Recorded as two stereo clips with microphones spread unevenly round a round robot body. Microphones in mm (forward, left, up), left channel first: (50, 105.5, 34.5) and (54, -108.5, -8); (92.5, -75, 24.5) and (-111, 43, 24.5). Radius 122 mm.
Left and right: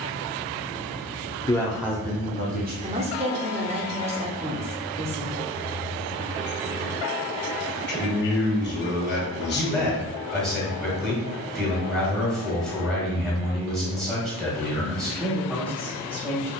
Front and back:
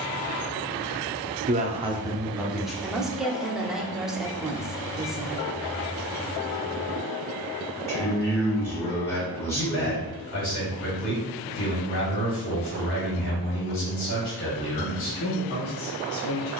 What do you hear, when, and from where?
1.5 s a man speaking: 170° left, 0.8 m; by 2.7 s 120° right, 1.3 m
2.8 s a woman speaking: 125° right, 0.9 m
7.9 s a man speaking: 50° left, 2.0 m
9.5 s a man speaking: 10° right, 1.7 m
15.1 s a man speaking: 5° right, 1.2 m